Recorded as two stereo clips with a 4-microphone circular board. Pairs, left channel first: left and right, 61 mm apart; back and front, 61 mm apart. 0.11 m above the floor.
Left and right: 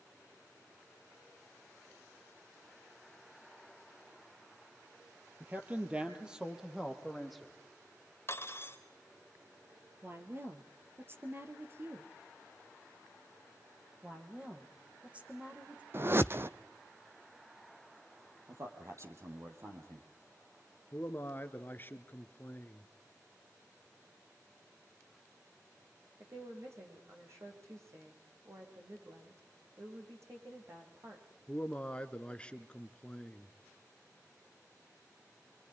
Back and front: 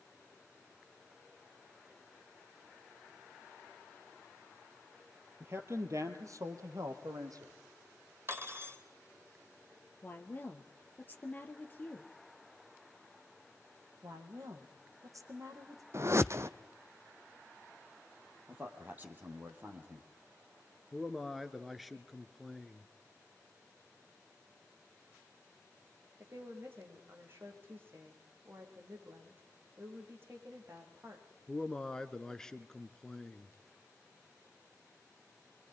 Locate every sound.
5.4 s a man speaking: 40° right, 2.5 m; by 7.5 s straight ahead, 4 m
8.3 s cutlery clinking: 45° left, 2.5 m
10.0 s a woman speaking: 130° right, 2 m
14.0 s a woman speaking: 20° right, 4.5 m
15.9 s a whoosh: 40° right, 0.9 m
18.5 s a man speaking: 60° right, 4 m
20.9 s a man speaking: 90° left, 1.3 m
26.2 s a woman speaking: 50° right, 6 m
31.5 s a man speaking: 120° left, 1.2 m